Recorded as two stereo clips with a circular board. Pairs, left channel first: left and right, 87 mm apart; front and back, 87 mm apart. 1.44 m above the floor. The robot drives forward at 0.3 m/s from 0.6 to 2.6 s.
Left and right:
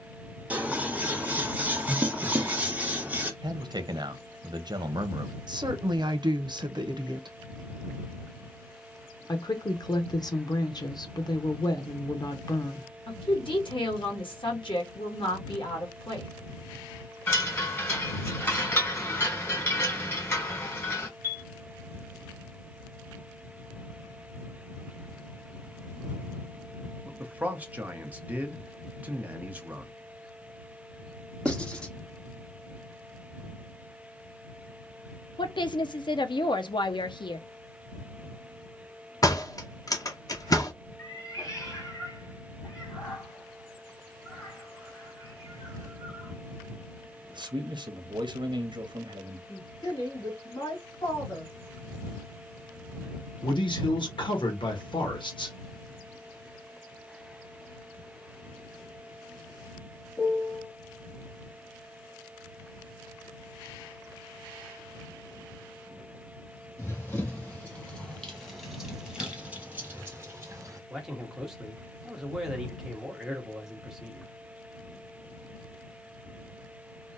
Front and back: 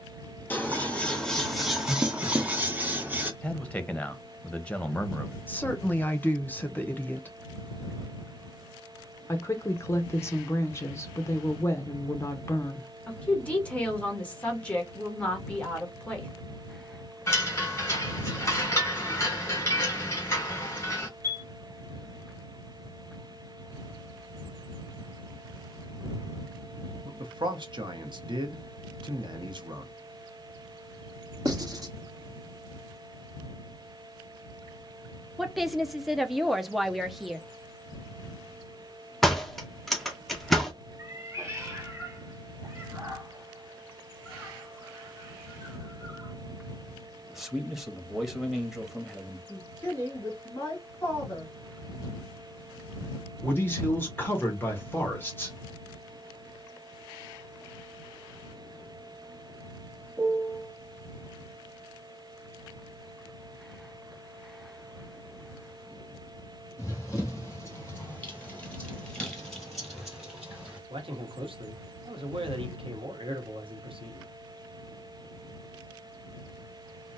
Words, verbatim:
Ted was taken out with a gentle murmur of, "Certainly I do," said the idiot. I quickly collected some branches, but they were wet and would not burn. A few details on the subject will not be out of place. What the frost giants did to Nanny's Run. What business is it of yours why we are here? The sweetness of the voice of an angel from heaven. Beginning with my father. Were these hills covered by forests? Watching him closely, I was aware that he became more irritable as he proceeded.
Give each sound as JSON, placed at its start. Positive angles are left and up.
{"t": 0.5, "sound": "scissors", "azimuth_deg": -40, "distance_m": 0.9}
{"t": 3.4, "sound": "a man speaking", "azimuth_deg": -75, "distance_m": 0.7}
{"t": 5.5, "sound": "a woman speaking", "azimuth_deg": -70, "distance_m": 0.5}
{"t": 9.3, "sound": "a woman speaking", "azimuth_deg": 55, "distance_m": 0.7}
{"t": 13.1, "sound": "a woman speaking", "azimuth_deg": 75, "distance_m": 1.4}
{"t": 17.3, "sound": "a chime", "azimuth_deg": 45, "distance_m": 1.6}
{"t": 21.2, "sound": "a chime", "azimuth_deg": -145, "distance_m": 1.3}
{"t": 27.1, "sound": "a man speaking", "azimuth_deg": -160, "distance_m": 0.8}
{"t": 31.4, "sound": "writing", "azimuth_deg": 165, "distance_m": 1.1}
{"t": 35.4, "sound": "a woman speaking", "azimuth_deg": 95, "distance_m": 0.5}
{"t": 39.2, "sound": "a door slam", "azimuth_deg": 90, "distance_m": 0.7}
{"t": 41.0, "sound": "a cat meowing", "azimuth_deg": 125, "distance_m": 1.5}
{"t": 47.3, "sound": "a man speaking", "azimuth_deg": -90, "distance_m": 0.8}
{"t": 49.5, "sound": "a woman speaking", "azimuth_deg": 60, "distance_m": 1.9}
{"t": 53.4, "sound": "a man speaking", "azimuth_deg": 65, "distance_m": 1.2}
{"t": 60.2, "sound": "a piano", "azimuth_deg": 140, "distance_m": 0.9}
{"t": 66.8, "sound": "running footsteps", "azimuth_deg": 50, "distance_m": 2.0}
{"t": 70.9, "sound": "a man speaking", "azimuth_deg": -175, "distance_m": 1.0}